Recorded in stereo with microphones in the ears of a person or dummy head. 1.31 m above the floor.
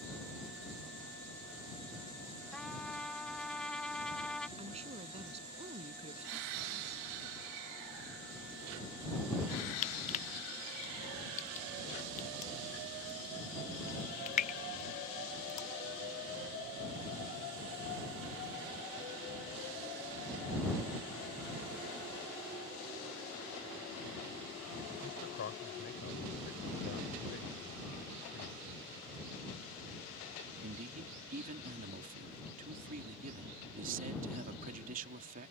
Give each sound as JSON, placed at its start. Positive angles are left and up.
{"t": 2.5, "sound": "a trumpet", "side_deg": 5}
{"t": 4.6, "sound": "a woman speaking", "side_deg": -35}
{"t": 9.8, "sound": "crushing", "side_deg": 45}
{"t": 25.0, "sound": "a man speaking", "side_deg": 55}
{"t": 30.6, "sound": "a man speaking", "side_deg": -45}